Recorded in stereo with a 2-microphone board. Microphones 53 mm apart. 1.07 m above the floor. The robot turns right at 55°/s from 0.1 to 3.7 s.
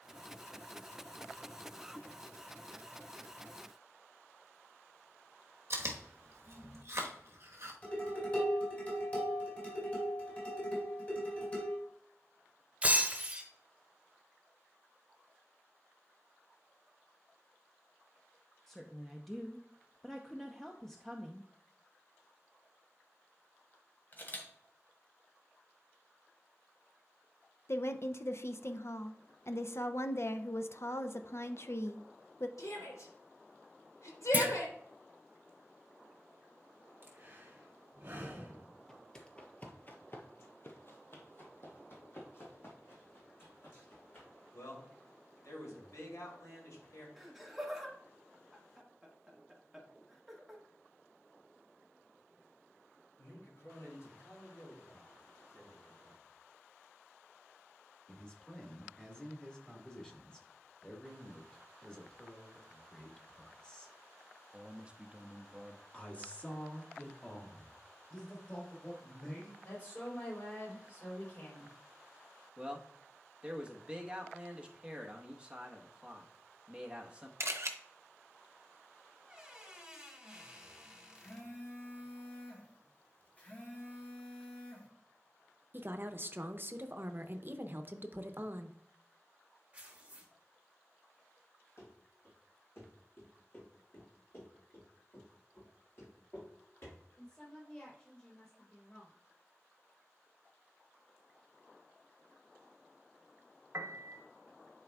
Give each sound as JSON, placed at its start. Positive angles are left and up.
{"t": 5.7, "sound": "chewing", "side_deg": -55, "distance_m": 1.3}
{"t": 7.8, "sound": "dishes clattering", "side_deg": 30, "distance_m": 4.0}
{"t": 12.8, "sound": "breaking glass", "side_deg": -25, "distance_m": 1.1}
{"t": 18.7, "sound": "a woman speaking", "side_deg": 5, "distance_m": 0.6}
{"t": 24.1, "sound": "a camera shutter", "side_deg": 35, "distance_m": 1.5}
{"t": 27.7, "sound": "a woman speaking", "side_deg": 55, "distance_m": 0.5}
{"t": 32.6, "sound": "a shout", "side_deg": 85, "distance_m": 3.5}
{"t": 34.3, "sound": "a clunk", "side_deg": -30, "distance_m": 0.6}
{"t": 37.0, "sound": "breathing", "side_deg": -40, "distance_m": 2.0}
{"t": 38.9, "sound": "footsteps", "side_deg": 10, "distance_m": 1.4}
{"t": 44.5, "sound": "a man speaking", "side_deg": 80, "distance_m": 3.5}
{"t": 47.2, "sound": "laughter", "side_deg": -5, "distance_m": 1.7}
{"t": 53.2, "sound": "a man speaking", "side_deg": 55, "distance_m": 3.5}
{"t": 58.1, "sound": "a man speaking", "side_deg": 15, "distance_m": 1.6}
{"t": 64.5, "sound": "a man speaking", "side_deg": -20, "distance_m": 0.6}
{"t": 65.9, "sound": "a man speaking", "side_deg": 25, "distance_m": 1.6}
{"t": 68.1, "sound": "a man speaking", "side_deg": 25, "distance_m": 3.5}
{"t": 69.7, "sound": "a woman speaking", "side_deg": 40, "distance_m": 4.0}
{"t": 72.6, "sound": "a man speaking", "side_deg": -20, "distance_m": 1.1}
{"t": 77.4, "sound": "a camera shutter", "side_deg": -60, "distance_m": 0.7}
{"t": 79.3, "sound": "a squeak", "side_deg": -15, "distance_m": 1.1}
{"t": 81.2, "sound": "a phone buzzing", "side_deg": 30, "distance_m": 1.8}
{"t": 85.7, "sound": "a woman speaking", "side_deg": -40, "distance_m": 0.7}
{"t": 89.7, "sound": "tearing paper", "side_deg": -25, "distance_m": 1.3}
{"t": 91.8, "sound": "running footsteps", "side_deg": 55, "distance_m": 3.5}
{"t": 97.2, "sound": "a woman speaking", "side_deg": 15, "distance_m": 4.0}
{"t": 103.7, "sound": "a piano", "side_deg": -55, "distance_m": 1.0}